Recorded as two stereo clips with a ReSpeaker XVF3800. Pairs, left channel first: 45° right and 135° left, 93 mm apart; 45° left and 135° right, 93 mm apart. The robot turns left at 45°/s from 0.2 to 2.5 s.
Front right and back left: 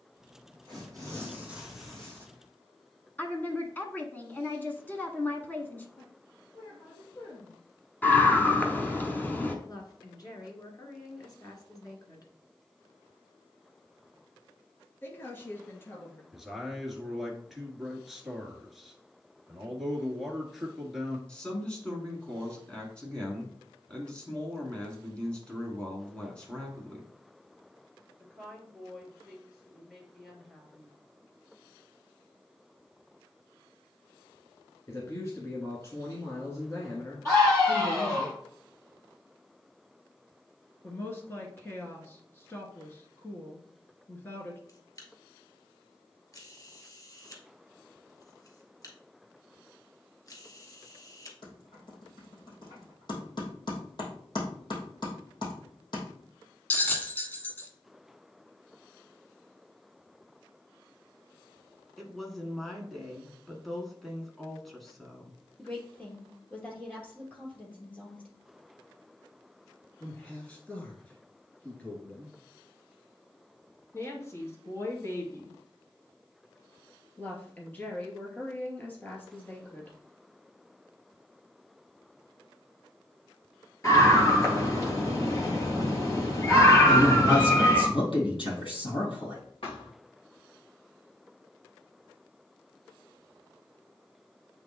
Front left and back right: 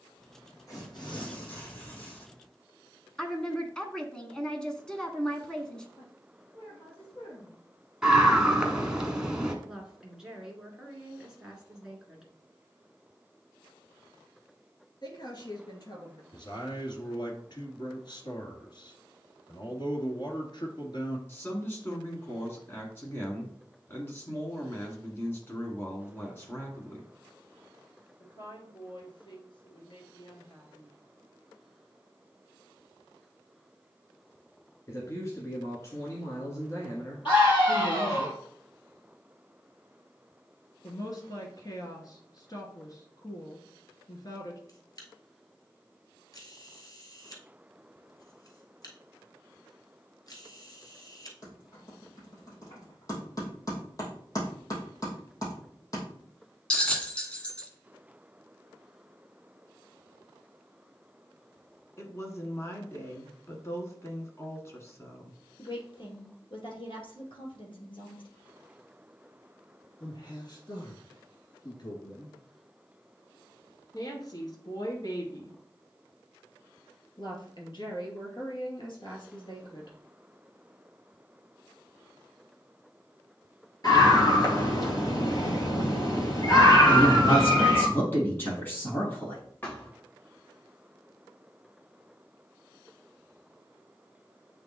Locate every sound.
0.7 s tearing paper: 95° left, 3 m; by 2.3 s 25° left, 3 m
3.2 s a woman speaking: 20° right, 1.0 m
6.0 s a woman speaking: 15° right, 4.5 m
8.0 s a scream: 70° right, 1.2 m
9.7 s a woman speaking: 55° right, 1.9 m
15.0 s a woman speaking: 15° left, 2.5 m
16.3 s a man speaking: 50° left, 1.9 m
21.3 s a man speaking: 20° left, 1.6 m
28.2 s a woman speaking: 45° left, 2.5 m
34.9 s a man speaking: straight ahead, 1.5 m
37.2 s a scream: 15° left, 4 m
40.8 s a woman speaking: 15° left, 1.9 m
44.7 s a camera shutter: straight ahead, 1.4 m
51.4 s typing on a keyboard: 10° right, 3.5 m
56.7 s a bell: 15° right, 1.3 m
62.0 s a woman speaking: 40° left, 1.5 m
65.6 s a woman speaking: 30° left, 3 m
70.0 s a man speaking: 25° left, 2 m
73.9 s a woman speaking: 10° left, 1.8 m
77.2 s a woman speaking: 25° left, 2.5 m
83.8 s a scream: 5° left, 3 m
86.9 s a woman speaking: 25° right, 4.5 m
89.6 s a thud: 20° right, 3.5 m